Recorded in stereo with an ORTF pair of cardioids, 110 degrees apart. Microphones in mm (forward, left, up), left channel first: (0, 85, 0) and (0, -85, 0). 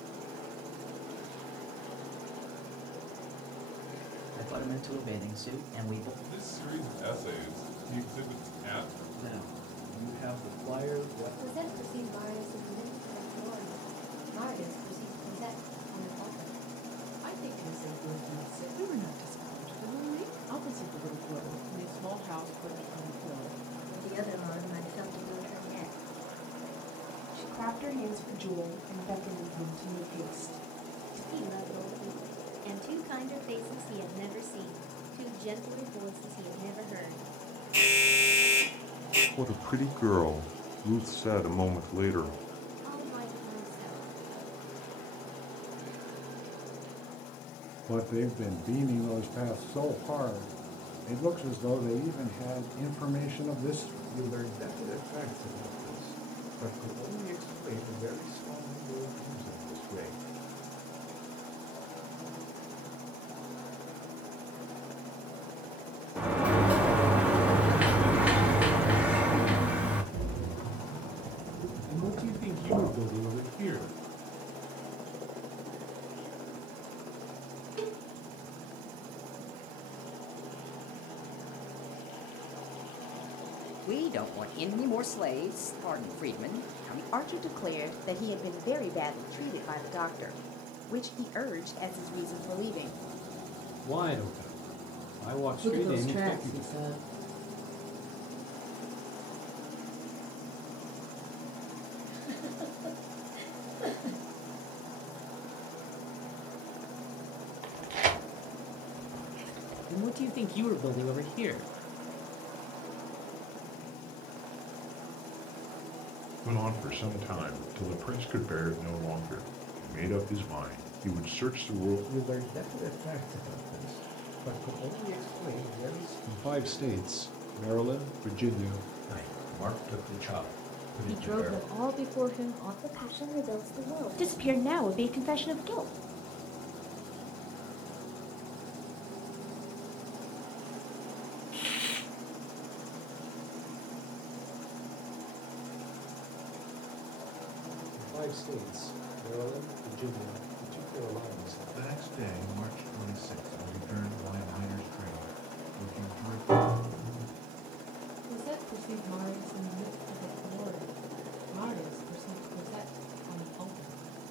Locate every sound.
4.4 s a man speaking: 20° right, 1.0 m
6.2 s a man speaking: 50° right, 1.5 m
9.2 s a man speaking: 50° right, 0.7 m
11.4 s a woman speaking: 60° right, 1.5 m
17.2 s a woman speaking: 60° right, 1.5 m
18.8 s a woman speaking: 65° right, 0.5 m
20.5 s a woman speaking: 10° right, 0.7 m
23.9 s a woman speaking: 65° left, 0.8 m
27.3 s a woman speaking: 10° right, 1.6 m
31.3 s a woman speaking: 50° right, 0.8 m
37.7 s an alarm: 15° right, 1.3 m
39.4 s a man speaking: 20° left, 0.5 m
42.9 s a woman speaking: 60° right, 1.1 m
47.9 s a man speaking: 10° left, 0.5 m
54.1 s a man speaking: 10° right, 1.2 m
66.2 s a sliding door: 10° right, 0.7 m
70.1 s a splash: 55° right, 0.9 m
71.9 s a man speaking: 70° right, 1.9 m
77.8 s a cowbell: 65° right, 1.2 m
83.9 s a man speaking: 70° left, 0.5 m
87.1 s a woman speaking: 20° left, 0.5 m
93.8 s a man speaking: 25° left, 0.5 m
95.6 s a woman speaking: 45° right, 1.1 m
102.0 s a giggle: 20° right, 1.7 m
107.6 s tearing paper: 50° right, 0.5 m
109.9 s a man speaking: 50° left, 0.5 m
116.5 s a man speaking: 10° right, 0.9 m
122.1 s a man speaking: 15° left, 0.9 m
126.3 s a man speaking: 5° right, 0.6 m
129.1 s a man speaking: 10° right, 1.5 m
131.1 s a woman speaking: 5° right, 0.5 m
132.8 s a woman speaking: 15° left, 0.8 m
134.2 s a woman speaking: 5° left, 0.6 m
141.5 s a hiss: 10° left, 0.9 m
147.9 s a man speaking: 25° right, 1.4 m
151.7 s a man speaking: 70° right, 2 m
156.5 s a piano: 20° right, 1.5 m
158.3 s a woman speaking: 35° right, 1.1 m